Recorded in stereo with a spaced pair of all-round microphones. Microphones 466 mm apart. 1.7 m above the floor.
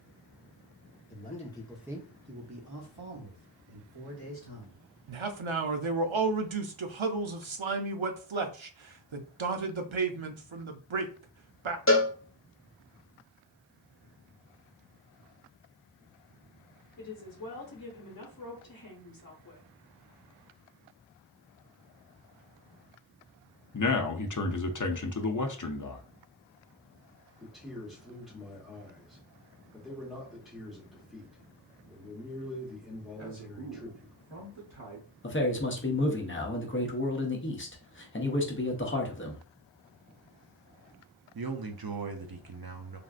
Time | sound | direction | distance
1.1 | a man speaking | 20° left (ahead or behind) | 1.0 m
5.1 | a man speaking | 80° right | 0.6 m
11.9 | a cowbell | 30° left (ahead or behind) | 0.6 m
17.0 | a woman speaking | 50° left (ahead or behind) | 0.8 m
23.7 | a man speaking | 40° left (ahead or behind) | 0.5 m
27.4 | a man speaking | centre (ahead or behind) | 1.0 m
33.2 | a man speaking | 80° right | 1.1 m
35.2 | a man speaking | 25° left (ahead or behind) | 0.6 m
41.4 | a man speaking | 50° right (ahead or behind) | 0.5 m